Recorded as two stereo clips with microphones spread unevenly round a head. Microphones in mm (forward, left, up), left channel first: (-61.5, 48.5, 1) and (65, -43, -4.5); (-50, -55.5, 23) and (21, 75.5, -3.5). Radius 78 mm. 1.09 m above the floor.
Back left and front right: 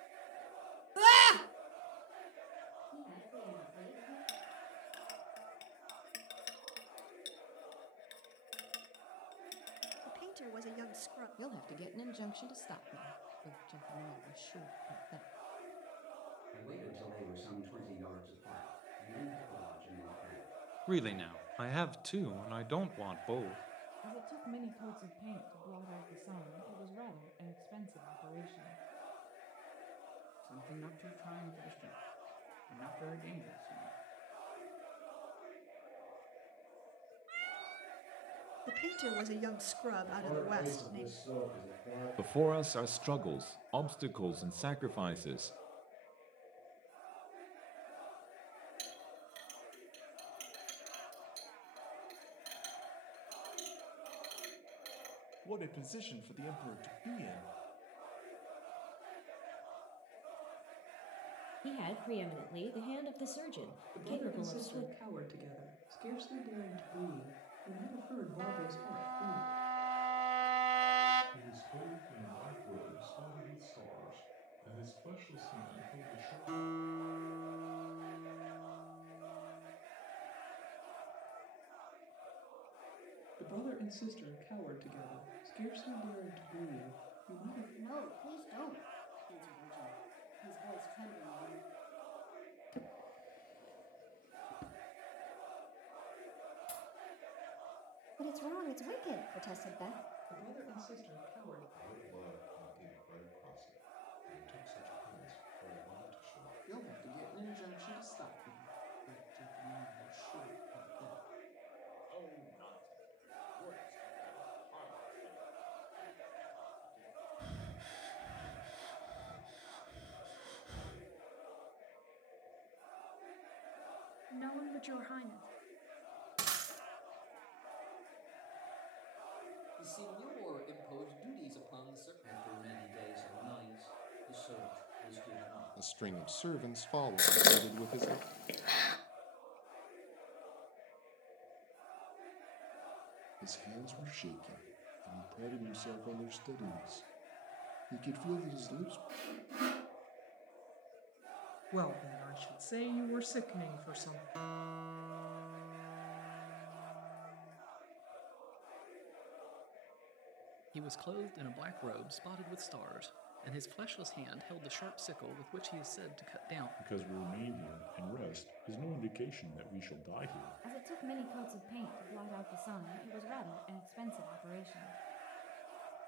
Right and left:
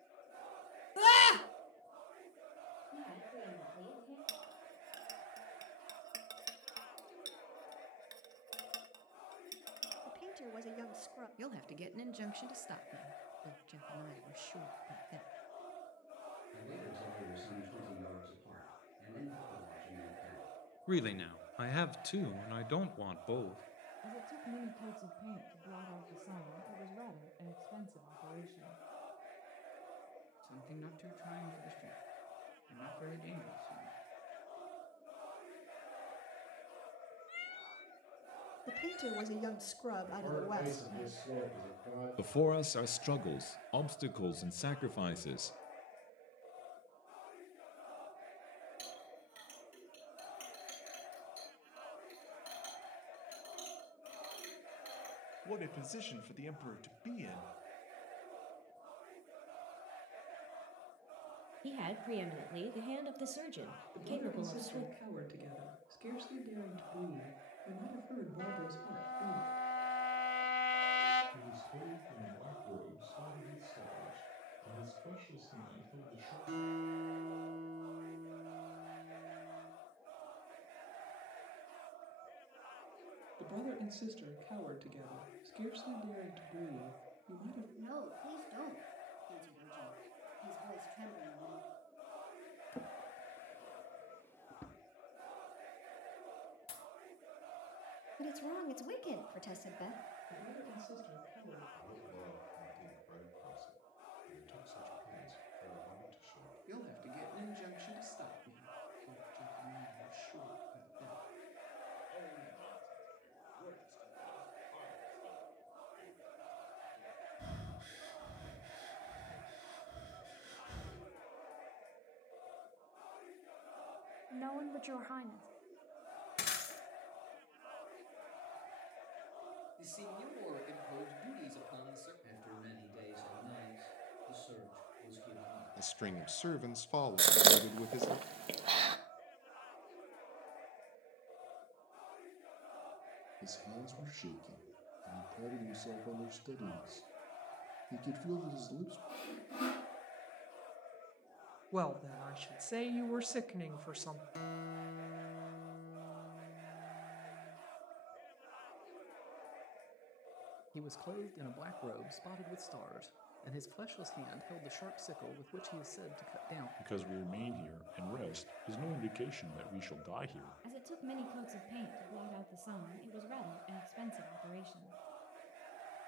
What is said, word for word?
Was a young scrub. You'll have to get an injunction to stop me. Both Jeff and I were sure about that. I waited until they were some twenty yards apart, and then obliged in my paint. Really now, I have two, and I don't want both. As it took many coats of paint to blot out the sun, it was rather an expensive operation. Something not too trying for the strength, and not very dangerous. The painter was a young scrub out of the West. Before us are struggles, obstacles, and sacrifices. What a position for the Emperor to be in. He had, preeminently, the hand of the surgeon, capable of swift... cowered together, scarcely daring to breathe. You might have heard Barbara's heart beat. He was clothed in a black robe spotted with stars, and his fleshless hand held a sharp... The brother and sister cowered together, scarcely daring to breathe. You might have... No, please don't, answered Virgil, his voice trembling a little. But it's wrong, it's wicked, protested Beth. The brother and sister cowered. What love can dig right across it, and took such pains for a moment to show. You'll have to get an injunction to stop me. Both Jeff and I were sure about that. Oh, nonsense. No one but your highness. The Signor imposed duties upon the servants. After many days and nights, the search was given up. A string of servants followed, loaded with his... His hands were shaking, and he prided himself on their steadiness. He could feel that his lips... Well, then, I should say you were sickening for something. He was clothed in a black robe spotted with stars, and his fleshless hand held the sharp sickle with which he is said to cut down. Because we remain here and rest is no indication that we shall die here. As it took many coats of paint to blot out the sun, it was rather an expensive operation.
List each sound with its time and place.
1.0 s a scream: 70° right, 1.2 m
2.9 s a woman speaking: 155° left, 4.5 m
4.3 s a clink: 125° left, 0.8 m
10.1 s a woman speaking: 20° right, 0.8 m
11.4 s a woman speaking: 80° left, 0.8 m
16.5 s a man speaking: 35° left, 6 m
20.9 s a man speaking: 125° right, 0.6 m
24.0 s a woman speaking: 10° left, 0.7 m
30.4 s a man speaking: 140° right, 1.5 m
37.3 s a cat meowing: 80° right, 0.6 m
38.7 s a woman speaking: 50° right, 1.2 m
40.0 s a man speaking: 95° left, 5.5 m
42.2 s a man speaking: 110° right, 0.5 m
48.8 s a clink: 20° right, 7.5 m
55.5 s a man speaking: 160° right, 1.0 m
61.6 s a woman speaking: 95° left, 1.2 m
63.9 s a woman speaking: 30° left, 3 m
68.4 s a trumpet: 85° right, 3 m
71.3 s a man speaking: 15° left, 4 m
76.5 s a guitar: 45° left, 8 m
83.4 s a woman speaking: 105° left, 2.5 m
87.8 s a woman speaking: 85° left, 2.5 m
92.7 s a drawer: 170° left, 0.7 m
96.7 s a pop: 165° right, 2.5 m
98.2 s a woman speaking: 145° right, 2 m
100.3 s a woman speaking: 50° left, 6 m
101.7 s a man speaking: 170° right, 4.5 m
106.7 s a woman speaking: 80° left, 3 m
112.1 s a man speaking: 160° right, 5 m
117.4 s breathing: 55° left, 8 m
124.3 s a woman speaking: 130° left, 0.9 m
126.4 s breaking glass: 100° right, 2 m
129.8 s a man speaking: 85° left, 2.5 m
132.2 s a man speaking: 55° left, 4.5 m
135.8 s a man speaking: 160° right, 0.6 m
137.2 s a gasp: 115° left, 0.8 m
143.4 s a man speaking: straight ahead, 1.3 m
149.1 s sawing: 60° right, 3 m
151.7 s a woman speaking: 145° left, 1.2 m
154.3 s a guitar: 115° right, 1.1 m
160.7 s a man speaking: 45° right, 0.6 m
166.8 s a man speaking: 140° left, 0.7 m
170.6 s a woman speaking: 40° left, 1.0 m